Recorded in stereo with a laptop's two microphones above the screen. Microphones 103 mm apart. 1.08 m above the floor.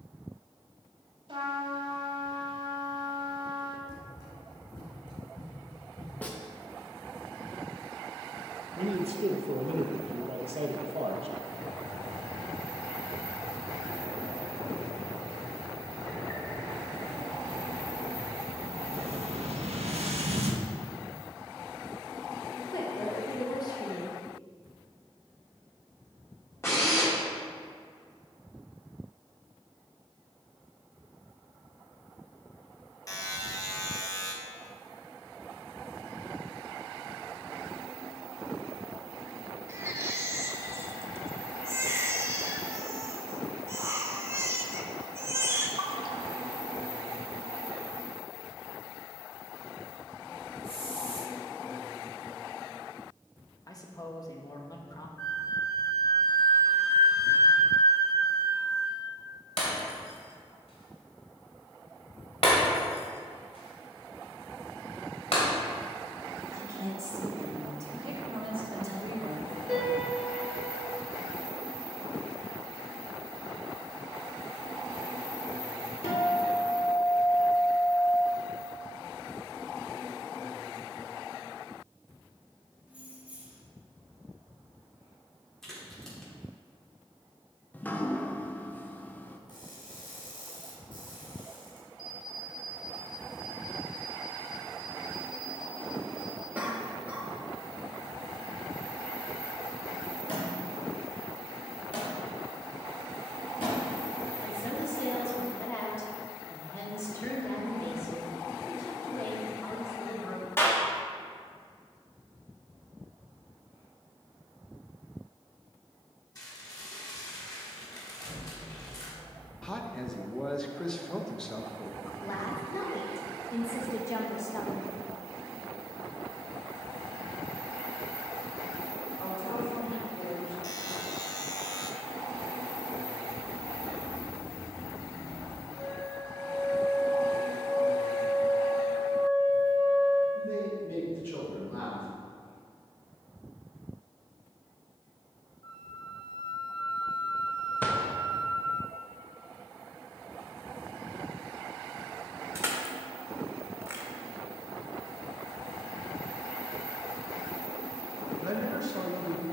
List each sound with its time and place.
1.3 s a trumpet: 55° right (ahead or behind), 1.3 m
3.9 s running footsteps: 35° left (ahead or behind), 3 m; by 6.1 s 50° left (ahead or behind), 4 m
6.2 s a snare drum: 15° left (ahead or behind), 0.6 m
8.8 s a man speaking: 75° right (ahead or behind), 0.7 m
11.5 s breathing: 30° left (ahead or behind), 1.1 m
18.5 s an explosion: 85° right, 0.8 m
22.7 s a woman speaking: 40° left (ahead or behind), 0.7 m
26.6 s a drill: 25° left (ahead or behind), 1.5 m
33.1 s a buzzer: 35° left (ahead or behind), 0.8 m
39.7 s a baby crying: 25° right (ahead or behind), 0.8 m
45.8 s a splash: 55° right (ahead or behind), 1.0 m
50.6 s a hiss: 60° left (ahead or behind), 1.4 m
53.7 s a man speaking: 35° left (ahead or behind), 1.3 m
55.2 s a flute: 25° left (ahead or behind), 1.6 m
59.6 s breaking glass: 70° left (ahead or behind), 2 m
66.5 s a woman speaking: 30° right (ahead or behind), 2 m
68.0 s a woman speaking: 55° right (ahead or behind), 1.9 m
69.7 s a piano: 5° right (ahead or behind), 3 m
76.0 s a guitar: 70° left (ahead or behind), 2.0 m
82.9 s keys jangling: 15° right (ahead or behind), 1.4 m
85.6 s a crack: 5° left (ahead or behind), 3 m
87.7 s dripping: 15° left (ahead or behind), 0.6 m
89.5 s crushing: 50° left (ahead or behind), 2.5 m
92.0 s an alarm clock: 50° left (ahead or behind), 3 m
96.5 s a cough: 15° right (ahead or behind), 1.3 m
100.3 s a thud: 55° left (ahead or behind), 3 m
104.4 s a woman speaking: 25° left (ahead or behind), 1.4 m
110.6 s a clap: 25° left (ahead or behind), 2 m
116.3 s dishes clattering: 35° left (ahead or behind), 1.8 m
118.2 s an explosion: 85° left, 3 m
119.6 s a man speaking: 5° left (ahead or behind), 0.7 m
122.2 s a woman speaking: 30° left (ahead or behind), 1.0 m
129.2 s a woman speaking: 65° left (ahead or behind), 3 m
130.6 s a buzzer: 35° left (ahead or behind), 0.8 m
133.3 s footsteps: 10° right (ahead or behind), 1.4 m; by 135.7 s 45° left (ahead or behind), 1.7 m
135.8 s a flute: 35° left (ahead or behind), 3 m
140.3 s a man speaking: 20° left (ahead or behind), 3 m
145.6 s a flute: 45° left (ahead or behind), 0.7 m
147.8 s a gunshot: 15° left (ahead or behind), 0.5 m
152.6 s crushing: 25° right (ahead or behind), 0.9 m
158.4 s a man speaking: 35° right (ahead or behind), 1.2 m